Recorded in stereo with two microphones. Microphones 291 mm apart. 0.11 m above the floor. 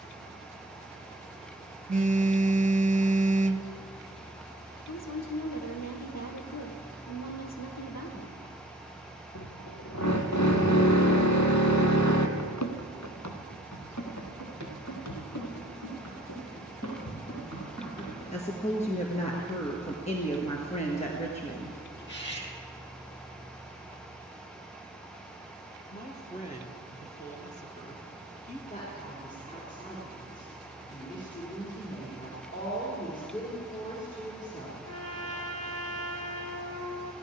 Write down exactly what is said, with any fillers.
Không, soalnya semua udah niatnya nggak ada gitu loh. Semuanya semua tinggi banget. I suppose you have not heard from any of my friends at Richmond. My friend, the philosopher, he got famous outside of us. He used to think he may have all his hidden forest to himself.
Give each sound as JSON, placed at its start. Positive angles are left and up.
{"t": 1.9, "sound": "a phone buzzing", "side_deg": -25, "distance_m": 1.0}
{"t": 4.9, "sound": "a woman speaking", "side_deg": 60, "distance_m": 3.0}
{"t": 9.3, "sound": "a drill", "side_deg": 70, "distance_m": 1.4}
{"t": 12.4, "sound": "running footsteps", "side_deg": 75, "distance_m": 1.1}
{"t": 18.3, "sound": "a woman speaking", "side_deg": 25, "distance_m": 1.9}
{"t": 22.0, "sound": "cutlery clinking", "side_deg": 40, "distance_m": 3.0}
{"t": 25.9, "sound": "a man speaking", "side_deg": 25, "distance_m": 2.5}
{"t": 28.7, "sound": "a woman speaking", "side_deg": 25, "distance_m": 6.0}
{"t": 34.8, "sound": "a trumpet", "side_deg": 60, "distance_m": 2.0}